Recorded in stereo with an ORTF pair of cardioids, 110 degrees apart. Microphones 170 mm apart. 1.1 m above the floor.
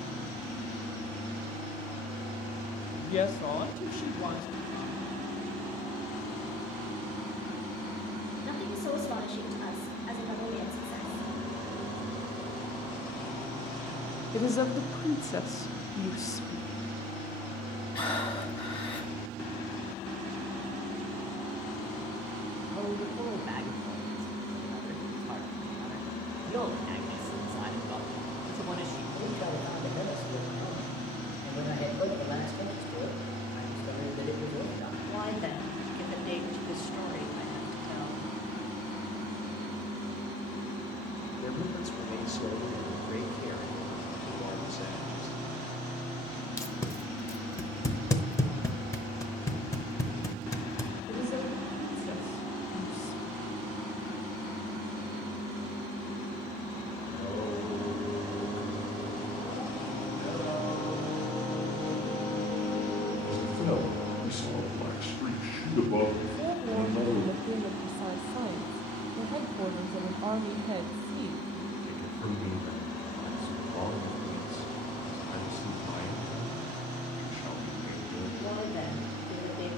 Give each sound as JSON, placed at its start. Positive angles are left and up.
{"t": 3.0, "sound": "a woman speaking", "azimuth_deg": 40, "distance_m": 0.5}
{"t": 8.4, "sound": "a woman speaking", "azimuth_deg": 65, "distance_m": 2.0}
{"t": 14.3, "sound": "a woman speaking", "azimuth_deg": 20, "distance_m": 0.6}
{"t": 17.9, "sound": "breathing", "azimuth_deg": 25, "distance_m": 1.6}
{"t": 22.7, "sound": "a man speaking", "azimuth_deg": -5, "distance_m": 0.9}
{"t": 29.1, "sound": "a man speaking", "azimuth_deg": 65, "distance_m": 4.0}
{"t": 35.1, "sound": "a woman speaking", "azimuth_deg": 55, "distance_m": 1.6}
{"t": 41.4, "sound": "a man speaking", "azimuth_deg": 45, "distance_m": 1.5}
{"t": 46.6, "sound": "tape being pulled", "azimuth_deg": 20, "distance_m": 1.0}
{"t": 51.1, "sound": "a woman speaking", "azimuth_deg": 45, "distance_m": 2.0}
{"t": 57.0, "sound": "singing", "azimuth_deg": 55, "distance_m": 3.0}
{"t": 63.2, "sound": "a man speaking", "azimuth_deg": 70, "distance_m": 1.7}
{"t": 66.2, "sound": "a woman speaking", "azimuth_deg": -30, "distance_m": 0.7}
{"t": 71.8, "sound": "a man speaking", "azimuth_deg": 45, "distance_m": 2.5}
{"t": 78.4, "sound": "a woman speaking", "azimuth_deg": 70, "distance_m": 4.0}